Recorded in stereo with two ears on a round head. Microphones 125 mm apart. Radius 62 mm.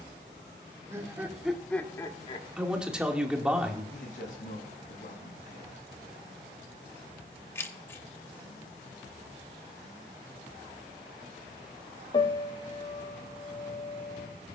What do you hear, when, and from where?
0.9 s laughter: 20° right (ahead or behind), 2 m; by 2.5 s 45° left (ahead or behind), 1.7 m
2.6 s a man speaking: 10° right (ahead or behind), 2.0 m
3.9 s a man speaking: 70° left (ahead or behind), 7 m
7.5 s keys jangling: 20° left (ahead or behind), 0.9 m
12.1 s a piano: 35° left (ahead or behind), 1.0 m